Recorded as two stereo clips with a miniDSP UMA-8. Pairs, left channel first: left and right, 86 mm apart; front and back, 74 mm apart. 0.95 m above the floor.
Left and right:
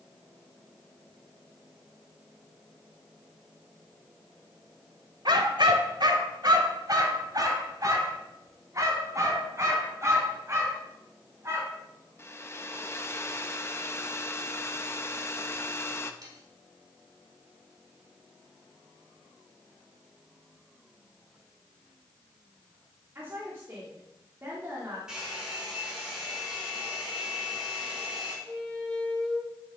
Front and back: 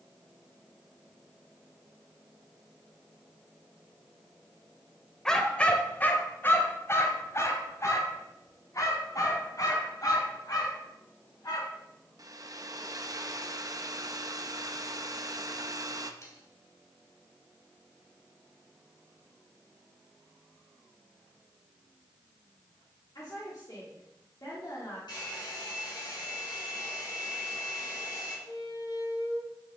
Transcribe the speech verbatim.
As I have stated, Benda and I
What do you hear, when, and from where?
5.2 s a dog barking: 80° right, 1.1 m; by 11.7 s 30° right, 4 m
12.2 s a hair dryer: 150° left, 0.7 m
16.2 s sawing: 50° right, 2.5 m
23.1 s a woman speaking: 30° right, 2.5 m
25.1 s a hair dryer: 10° right, 6 m
28.5 s a squeak: 10° left, 2 m